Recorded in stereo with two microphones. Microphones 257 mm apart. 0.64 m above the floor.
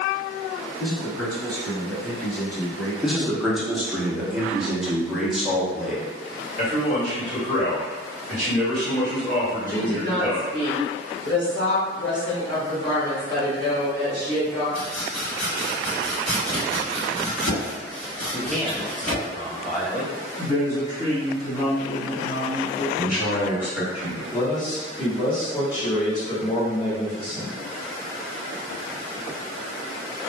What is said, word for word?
This is the principal stream that empties into Great. This is the principal stream that empties into Great Salt Lake. After lunch, he took her out, and she never so much as offered to go near the dog. Speak. The soft rustling of the garments let her know that she had gone. You can't stop quietly. There's a tree you cannot live. And shall I expect you? Let us be less luxurious, but more magnificent.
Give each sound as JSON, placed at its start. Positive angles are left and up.
{"t": 0.8, "sound": "a man speaking", "side_deg": 50, "distance_m": 1.8}
{"t": 3.0, "sound": "a man speaking", "side_deg": 0, "distance_m": 0.6}
{"t": 6.6, "sound": "a man speaking", "side_deg": 25, "distance_m": 1.8}
{"t": 9.7, "sound": "a woman speaking", "side_deg": 45, "distance_m": 1.2}
{"t": 14.8, "sound": "chopping", "side_deg": 35, "distance_m": 1.7}
{"t": 18.3, "sound": "a man speaking", "side_deg": 30, "distance_m": 0.7}
{"t": 20.4, "sound": "a woman speaking", "side_deg": 25, "distance_m": 1.9}
{"t": 23.0, "sound": "a man speaking", "side_deg": 65, "distance_m": 1.7}
{"t": 24.3, "sound": "a man speaking", "side_deg": 15, "distance_m": 1.0}